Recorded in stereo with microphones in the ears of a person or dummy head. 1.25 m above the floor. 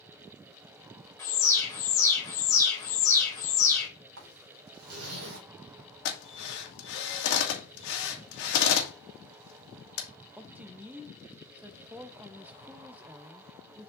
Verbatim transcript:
Optimie, cette form of his fool's errand, is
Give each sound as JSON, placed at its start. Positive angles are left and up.
{"t": 1.2, "sound": "an alarm", "side_deg": 15, "distance_m": 3.5}
{"t": 4.2, "sound": "a zipper", "side_deg": -85, "distance_m": 3.0}
{"t": 6.0, "sound": "a drill", "side_deg": 60, "distance_m": 2.0}
{"t": 10.4, "sound": "a woman speaking", "side_deg": -10, "distance_m": 0.8}